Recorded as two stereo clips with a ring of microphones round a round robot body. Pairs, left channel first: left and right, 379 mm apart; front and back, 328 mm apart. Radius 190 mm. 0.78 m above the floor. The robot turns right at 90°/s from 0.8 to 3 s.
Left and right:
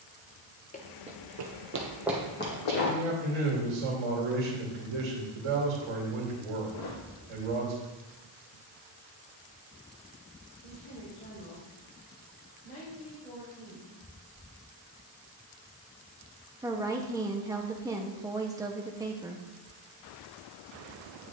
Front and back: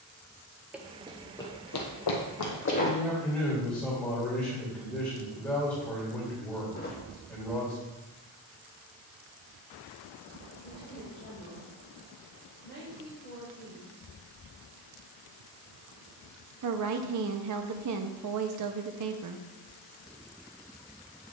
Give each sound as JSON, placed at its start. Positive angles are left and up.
{"t": 0.7, "sound": "running footsteps", "azimuth_deg": 100, "distance_m": 0.7}
{"t": 2.8, "sound": "a man speaking", "azimuth_deg": -105, "distance_m": 2.5}
{"t": 6.7, "sound": "a thud", "azimuth_deg": 65, "distance_m": 1.4}
{"t": 10.6, "sound": "a woman speaking", "azimuth_deg": 145, "distance_m": 3.0}
{"t": 16.6, "sound": "a woman speaking", "azimuth_deg": -170, "distance_m": 0.6}